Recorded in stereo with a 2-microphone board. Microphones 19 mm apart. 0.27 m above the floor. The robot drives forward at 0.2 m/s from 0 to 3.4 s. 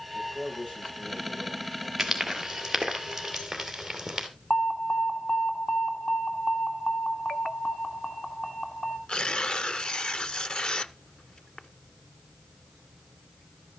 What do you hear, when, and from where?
0.1 s a man speaking: 40° left (ahead or behind), 9.5 m
2.0 s frying: centre (ahead or behind), 3 m
4.5 s an alarm: 60° left (ahead or behind), 2.5 m
9.1 s tearing paper: 55° left (ahead or behind), 0.5 m